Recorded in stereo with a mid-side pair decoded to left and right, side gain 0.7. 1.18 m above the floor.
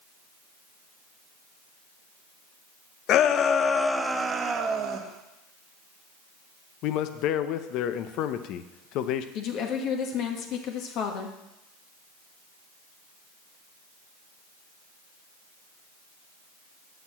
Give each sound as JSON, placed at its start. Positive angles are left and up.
{"t": 3.1, "sound": "a shout", "azimuth_deg": 50, "distance_m": 0.9}
{"t": 6.8, "sound": "a man speaking", "azimuth_deg": 60, "distance_m": 0.7}
{"t": 9.3, "sound": "a woman speaking", "azimuth_deg": 60, "distance_m": 1.4}